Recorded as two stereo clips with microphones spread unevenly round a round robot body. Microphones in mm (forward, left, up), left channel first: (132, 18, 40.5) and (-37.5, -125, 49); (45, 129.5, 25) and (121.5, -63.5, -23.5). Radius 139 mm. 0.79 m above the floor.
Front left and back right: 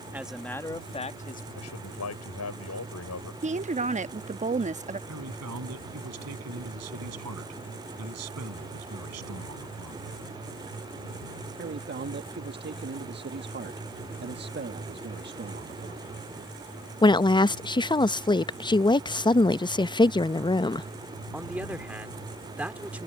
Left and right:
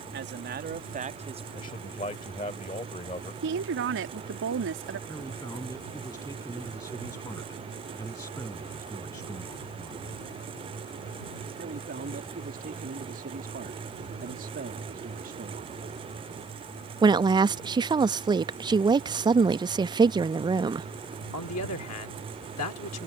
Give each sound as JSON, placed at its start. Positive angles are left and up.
{"t": 0.1, "sound": "a man speaking", "azimuth_deg": -60}
{"t": 1.6, "sound": "a man speaking", "azimuth_deg": 60}
{"t": 3.4, "sound": "a woman speaking", "azimuth_deg": -85}
{"t": 5.1, "sound": "a man speaking", "azimuth_deg": -170}
{"t": 11.6, "sound": "a man speaking", "azimuth_deg": -105}
{"t": 17.0, "sound": "a woman speaking", "azimuth_deg": -20}
{"t": 21.3, "sound": "a man speaking", "azimuth_deg": 135}